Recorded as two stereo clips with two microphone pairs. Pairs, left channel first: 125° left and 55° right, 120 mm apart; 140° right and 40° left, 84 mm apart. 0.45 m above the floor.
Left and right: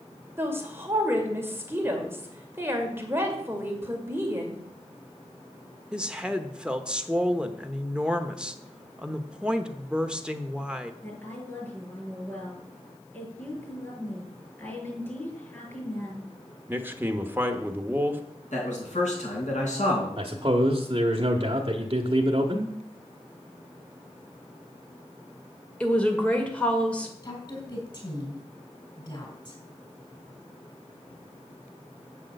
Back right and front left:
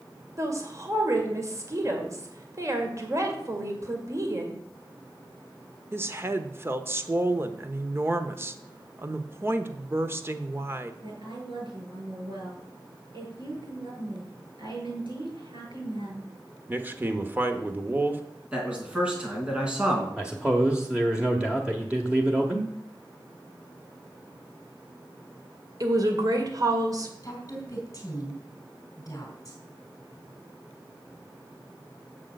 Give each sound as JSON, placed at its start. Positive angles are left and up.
{"t": 0.4, "sound": "a woman speaking", "azimuth_deg": 5, "distance_m": 2.0}
{"t": 5.9, "sound": "a woman speaking", "azimuth_deg": 15, "distance_m": 0.8}
{"t": 11.0, "sound": "a woman speaking", "azimuth_deg": 50, "distance_m": 7.0}
{"t": 16.7, "sound": "a man speaking", "azimuth_deg": 0, "distance_m": 1.0}
{"t": 18.5, "sound": "a man speaking", "azimuth_deg": 120, "distance_m": 4.0}
{"t": 20.2, "sound": "a man speaking", "azimuth_deg": -35, "distance_m": 1.1}
{"t": 25.8, "sound": "a woman speaking", "azimuth_deg": 45, "distance_m": 1.9}
{"t": 27.2, "sound": "a woman speaking", "azimuth_deg": 170, "distance_m": 4.0}